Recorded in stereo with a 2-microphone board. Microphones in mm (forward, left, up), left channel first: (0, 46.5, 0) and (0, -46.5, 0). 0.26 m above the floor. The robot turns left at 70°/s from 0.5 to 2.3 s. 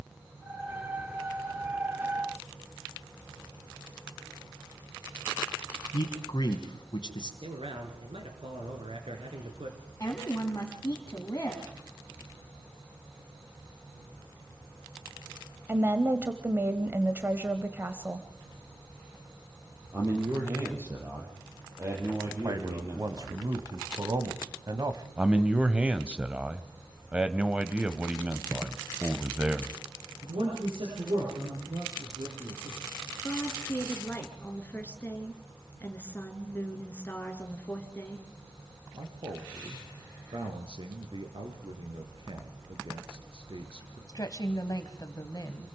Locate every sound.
5.9 s a man speaking: 55° left (ahead or behind), 2.5 m
7.4 s a man speaking: 75° right (ahead or behind), 4 m
10.0 s a woman speaking: 30° left (ahead or behind), 2.5 m
15.7 s a woman speaking: 25° right (ahead or behind), 1.1 m
19.9 s a man speaking: 30° right (ahead or behind), 7.5 m
22.4 s a man speaking: 40° right (ahead or behind), 1.4 m
25.2 s a man speaking: 10° right (ahead or behind), 1.1 m
30.2 s a man speaking: 80° right, 8.5 m
31.7 s a man speaking: 75° right (ahead or behind), 4.5 m
33.2 s a woman speaking: 20° left (ahead or behind), 3 m
38.9 s a man speaking: 65° right (ahead or behind), 3.5 m
44.1 s a woman speaking: 40° left (ahead or behind), 1.7 m